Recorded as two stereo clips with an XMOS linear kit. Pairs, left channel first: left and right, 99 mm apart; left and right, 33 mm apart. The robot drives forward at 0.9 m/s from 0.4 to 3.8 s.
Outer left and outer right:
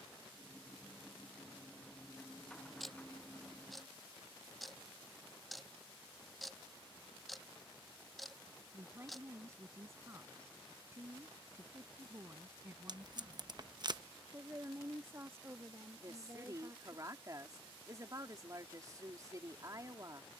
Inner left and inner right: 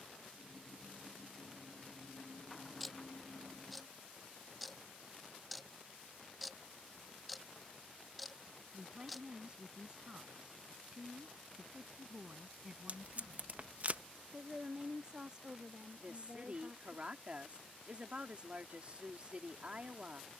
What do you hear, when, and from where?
2.8 s ticking: centre (ahead or behind)
8.7 s a woman speaking: 25° right (ahead or behind)
12.9 s tape being pulled: 45° right (ahead or behind)
14.3 s a woman speaking: 25° right (ahead or behind)
16.0 s a woman speaking: 35° right (ahead or behind)